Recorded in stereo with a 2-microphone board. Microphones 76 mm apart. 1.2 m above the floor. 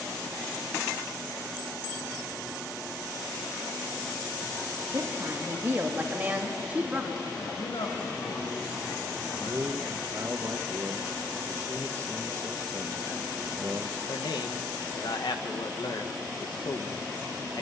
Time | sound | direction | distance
4.9 | a woman speaking | 35° right (ahead or behind) | 1.9 m
7.4 | a man speaking | 85° left | 6.5 m
9.3 | a man speaking | 40° right (ahead or behind) | 1.1 m
14.1 | a man speaking | 65° left (ahead or behind) | 1.1 m